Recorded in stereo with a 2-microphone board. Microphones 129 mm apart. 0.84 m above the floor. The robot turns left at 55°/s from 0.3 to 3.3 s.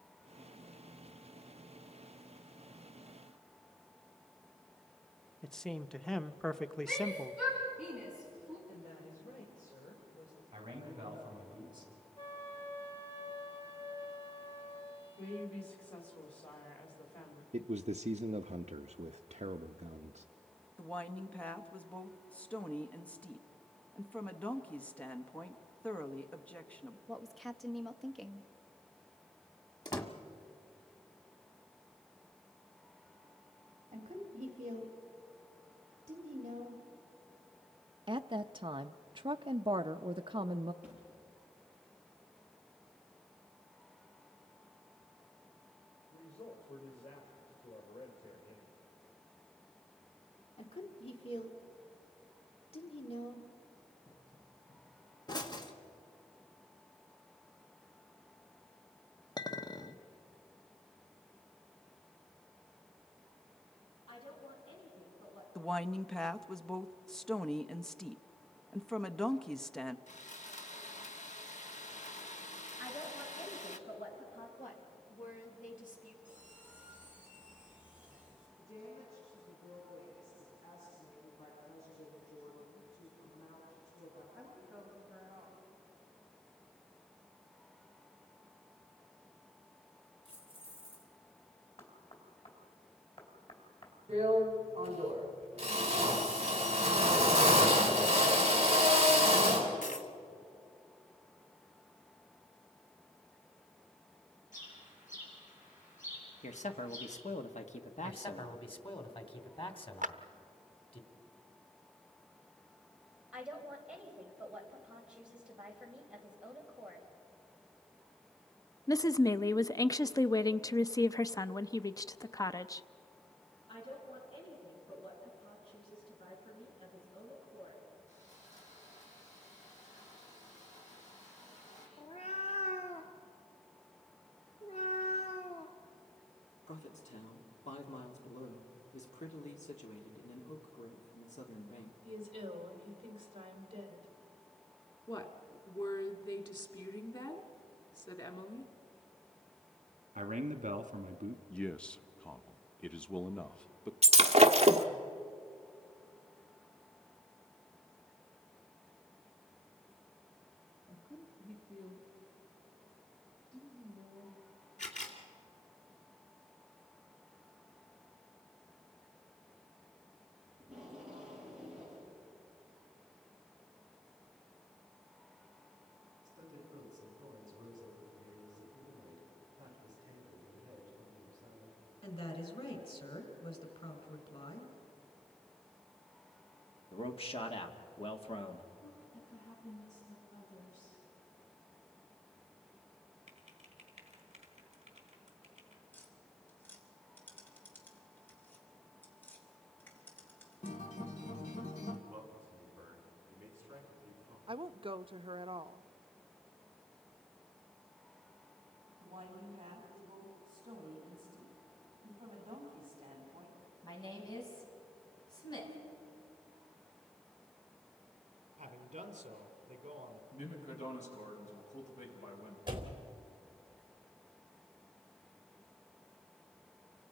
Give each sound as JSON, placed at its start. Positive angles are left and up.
{"t": 5.4, "sound": "a man speaking", "side_deg": 5, "distance_m": 0.7}
{"t": 6.9, "sound": "a shout", "side_deg": -5, "distance_m": 8.0}
{"t": 8.7, "sound": "a woman speaking", "side_deg": 75, "distance_m": 4.0}
{"t": 10.5, "sound": "a man speaking", "side_deg": -35, "distance_m": 7.5}
{"t": 12.2, "sound": "a flute", "side_deg": 45, "distance_m": 2.5}
{"t": 15.2, "sound": "a woman speaking", "side_deg": 50, "distance_m": 2.5}
{"t": 17.5, "sound": "a man speaking", "side_deg": -55, "distance_m": 0.6}
{"t": 20.8, "sound": "a woman speaking", "side_deg": 10, "distance_m": 1.2}
{"t": 27.1, "sound": "a woman speaking", "side_deg": 0, "distance_m": 1.1}
{"t": 29.9, "sound": "a door slam", "side_deg": 30, "distance_m": 1.6}
{"t": 33.9, "sound": "a woman speaking", "side_deg": -50, "distance_m": 2.0}
{"t": 38.1, "sound": "a woman speaking", "side_deg": -35, "distance_m": 0.5}
{"t": 40.8, "sound": "a thud", "side_deg": -10, "distance_m": 9.0}
{"t": 46.1, "sound": "a man speaking", "side_deg": 55, "distance_m": 3.0}
{"t": 50.6, "sound": "a woman speaking", "side_deg": 45, "distance_m": 2.5}
{"t": 54.1, "sound": "a pop", "side_deg": 30, "distance_m": 1.6}
{"t": 59.4, "sound": "a clink", "side_deg": 30, "distance_m": 1.0}
{"t": 64.1, "sound": "a woman speaking", "side_deg": 40, "distance_m": 6.5}
{"t": 65.5, "sound": "a woman speaking", "side_deg": 5, "distance_m": 0.6}
{"t": 70.1, "sound": "sawing", "side_deg": 65, "distance_m": 1.3}
{"t": 72.8, "sound": "a woman speaking", "side_deg": 75, "distance_m": 9.5}
{"t": 74.6, "sound": "a woman speaking", "side_deg": 80, "distance_m": 5.0}
{"t": 76.2, "sound": "a squeak", "side_deg": -10, "distance_m": 6.0}
{"t": 78.6, "sound": "a woman speaking", "side_deg": 60, "distance_m": 8.5}
{"t": 84.3, "sound": "a woman speaking", "side_deg": 0, "distance_m": 5.5}
{"t": 90.2, "sound": "keys jangling", "side_deg": 45, "distance_m": 4.0}
{"t": 91.8, "sound": "knocking", "side_deg": 50, "distance_m": 3.5}
{"t": 94.1, "sound": "a drill", "side_deg": -45, "distance_m": 4.5}
{"t": 99.8, "sound": "a dropped coin", "side_deg": 70, "distance_m": 1.5}
{"t": 104.5, "sound": "a bird", "side_deg": 70, "distance_m": 6.0}
{"t": 106.4, "sound": "a man speaking", "side_deg": 60, "distance_m": 1.2}
{"t": 108.0, "sound": "a man speaking", "side_deg": 40, "distance_m": 2.0}
{"t": 110.0, "sound": "a clap", "side_deg": -75, "distance_m": 0.8}
{"t": 113.3, "sound": "a woman speaking", "side_deg": -5, "distance_m": 4.5}
{"t": 118.9, "sound": "a woman speaking", "side_deg": 25, "distance_m": 0.5}
{"t": 123.7, "sound": "a woman speaking", "side_deg": 40, "distance_m": 9.0}
{"t": 128.1, "sound": "sawing", "side_deg": 65, "distance_m": 7.0}
{"t": 132.0, "sound": "a cat meowing", "side_deg": 50, "distance_m": 1.5}
{"t": 136.7, "sound": "a man speaking", "side_deg": 60, "distance_m": 2.0}
{"t": 142.0, "sound": "a woman speaking", "side_deg": -40, "distance_m": 3.0}
{"t": 145.1, "sound": "a woman speaking", "side_deg": 30, "distance_m": 2.0}
{"t": 150.2, "sound": "a man speaking", "side_deg": -65, "distance_m": 1.4}
{"t": 151.5, "sound": "a man speaking", "side_deg": 5, "distance_m": 0.6}
{"t": 154.0, "sound": "breaking glass", "side_deg": -50, "distance_m": 1.1}
{"t": 160.9, "sound": "a woman speaking", "side_deg": 10, "distance_m": 2.0}
{"t": 164.8, "sound": "a camera shutter", "side_deg": 65, "distance_m": 3.0}
{"t": 170.6, "sound": "tape being pulled", "side_deg": -5, "distance_m": 8.5}
{"t": 176.2, "sound": "a man speaking", "side_deg": -30, "distance_m": 8.0}
{"t": 182.0, "sound": "a woman speaking", "side_deg": 45, "distance_m": 4.5}
{"t": 186.9, "sound": "a man speaking", "side_deg": 45, "distance_m": 1.9}
{"t": 188.8, "sound": "a woman speaking", "side_deg": 65, "distance_m": 8.0}
{"t": 193.3, "sound": "typing on a keyboard", "side_deg": -50, "distance_m": 3.5}
{"t": 195.9, "sound": "tapping", "side_deg": 15, "distance_m": 3.0}
{"t": 200.6, "sound": "a guitar", "side_deg": 65, "distance_m": 1.9}
{"t": 202.1, "sound": "a man speaking", "side_deg": -20, "distance_m": 8.0}
{"t": 204.5, "sound": "a woman speaking", "side_deg": -40, "distance_m": 0.5}
{"t": 209.0, "sound": "a woman speaking", "side_deg": -40, "distance_m": 7.0}
{"t": 213.8, "sound": "a woman speaking", "side_deg": 30, "distance_m": 7.0}
{"t": 218.6, "sound": "a man speaking", "side_deg": -60, "distance_m": 2.5}
{"t": 220.3, "sound": "a man speaking", "side_deg": 65, "distance_m": 5.5}
{"t": 222.7, "sound": "a door slam", "side_deg": -35, "distance_m": 2.5}